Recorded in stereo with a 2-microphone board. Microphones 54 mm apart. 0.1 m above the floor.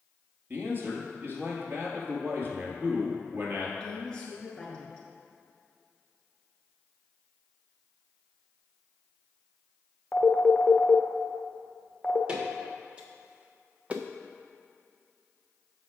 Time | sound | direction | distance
0.5 | a man speaking | 40° right (ahead or behind) | 2 m
3.8 | a woman speaking | 15° left (ahead or behind) | 1.6 m
10.1 | a phone ringing | 25° left (ahead or behind) | 0.8 m
12.3 | footsteps | 20° right (ahead or behind) | 2.5 m